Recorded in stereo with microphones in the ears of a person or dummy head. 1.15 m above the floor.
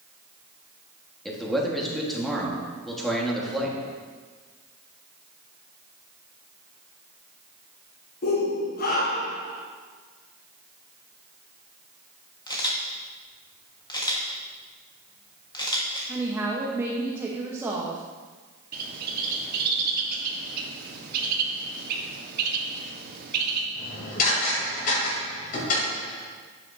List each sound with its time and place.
1.2 s a man speaking: 5° left (ahead or behind), 1.6 m
8.2 s a shout: 50° left (ahead or behind), 1.1 m
12.5 s a camera shutter: 20° left (ahead or behind), 1.2 m
16.1 s a woman speaking: 15° right (ahead or behind), 1.1 m
18.7 s a bird: 55° right (ahead or behind), 1.4 m
23.8 s dishes clattering: 50° left (ahead or behind), 3.5 m